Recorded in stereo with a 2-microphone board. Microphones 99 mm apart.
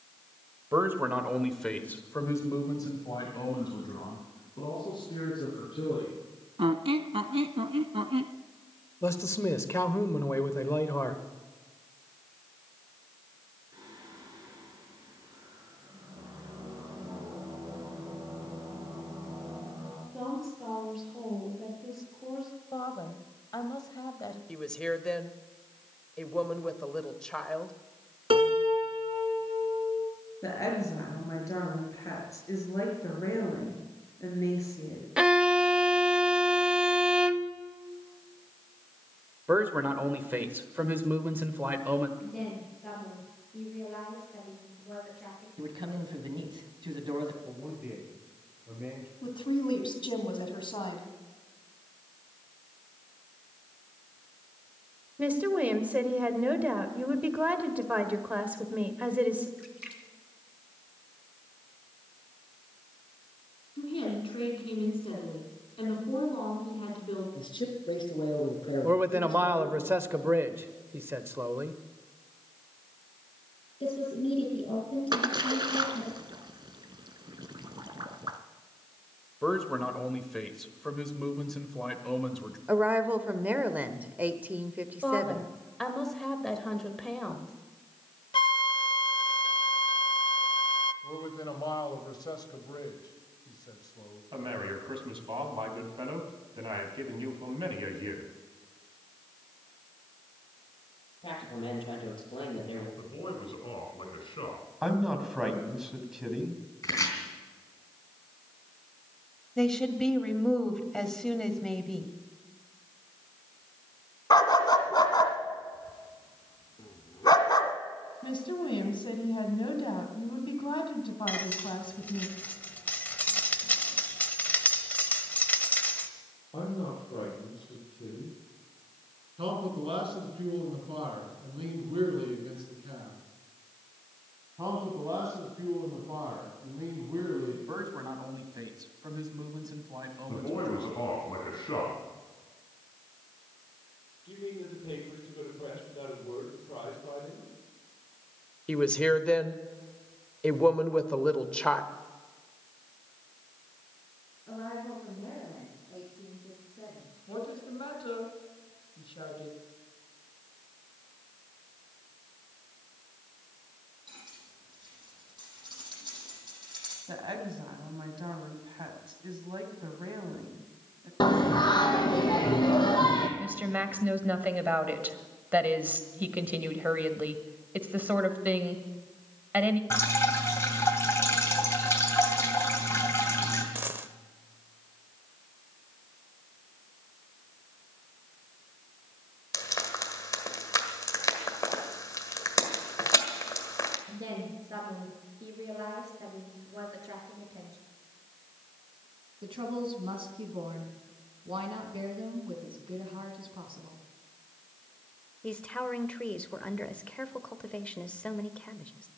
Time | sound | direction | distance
0.7 | a man speaking | 30° right (ahead or behind) | 1.6 m
6.6 | a squeak | 85° right | 0.8 m
9.0 | a man speaking | 30° left (ahead or behind) | 1.0 m
13.7 | singing | 45° right (ahead or behind) | 4.5 m
20.1 | a woman speaking | 5° right (ahead or behind) | 7 m
22.7 | a woman speaking | 45° left (ahead or behind) | 1.5 m
24.5 | a woman speaking | 10° left (ahead or behind) | 1.1 m
28.3 | a piano | 80° right | 1.6 m
30.4 | a woman speaking | 35° left (ahead or behind) | 5.5 m
35.2 | a violin | 10° right (ahead or behind) | 0.6 m
39.5 | a man speaking | 20° right (ahead or behind) | 1.3 m
42.2 | a woman speaking | 5° left (ahead or behind) | 7.5 m
45.6 | a man speaking | 55° right (ahead or behind) | 3 m
47.4 | a man speaking | 20° right (ahead or behind) | 8 m
49.2 | a woman speaking | 60° left (ahead or behind) | 3 m
55.2 | a woman speaking | 15° right (ahead or behind) | 1.5 m
59.6 | a splash | 15° right (ahead or behind) | 2.5 m
63.8 | a woman speaking | 75° left (ahead or behind) | 4 m
67.3 | a man speaking | 55° left (ahead or behind) | 4 m
68.8 | a man speaking | 25° right (ahead or behind) | 0.9 m
73.8 | a woman speaking | 75° left (ahead or behind) | 8.5 m
75.1 | a splash | 55° right (ahead or behind) | 1.1 m
79.4 | a man speaking | 5° left (ahead or behind) | 1.1 m
82.7 | a woman speaking | 20° right (ahead or behind) | 0.9 m
85.0 | a woman speaking | 5° left (ahead or behind) | 1.5 m
88.3 | a flute | 60° left (ahead or behind) | 0.7 m
91.0 | a man speaking | 50° left (ahead or behind) | 2 m
94.3 | a man speaking | 60° right (ahead or behind) | 3 m
101.2 | a man speaking | 60° left (ahead or behind) | 7.5 m
103.0 | a man speaking | 70° left (ahead or behind) | 3.5 m
104.8 | a man speaking | 5° right (ahead or behind) | 3 m
106.8 | chopping | 35° left (ahead or behind) | 3.5 m
109.6 | a woman speaking | 5° left (ahead or behind) | 1.7 m
114.3 | a dog barking | 50° left (ahead or behind) | 1.5 m
118.2 | a woman speaking | 65° left (ahead or behind) | 3 m
121.3 | cutlery clinking | 20° left (ahead or behind) | 1.0 m
126.5 | a man speaking | 60° left (ahead or behind) | 6.5 m
129.4 | a man speaking | 70° right (ahead or behind) | 5 m
134.6 | a man speaking | 35° right (ahead or behind) | 3 m
137.7 | a man speaking | 45° right (ahead or behind) | 2.5 m
140.3 | a man speaking | 45° left (ahead or behind) | 3.5 m
144.2 | a man speaking | 55° left (ahead or behind) | 9 m
148.7 | a woman speaking | 10° left (ahead or behind) | 0.9 m
154.5 | a woman speaking | 25° left (ahead or behind) | 4.5 m
157.3 | a woman speaking | 70° left (ahead or behind) | 4 m
164.1 | cutlery clinking | 50° right (ahead or behind) | 8.5 m
167.1 | a woman speaking | 60° right (ahead or behind) | 3 m
171.2 | singing | 55° left (ahead or behind) | 2 m
173.4 | a woman speaking | 20° right (ahead or behind) | 1.4 m
179.9 | dripping | 30° left (ahead or behind) | 2.5 m
183.8 | a dropped coin | 25° right (ahead or behind) | 0.6 m
189.5 | frying | 40° left (ahead or behind) | 1.6 m
194.1 | a woman speaking | 40° right (ahead or behind) | 6 m
199.4 | a woman speaking | 70° right (ahead or behind) | 3.5 m
205.4 | a woman speaking | 15° left (ahead or behind) | 0.8 m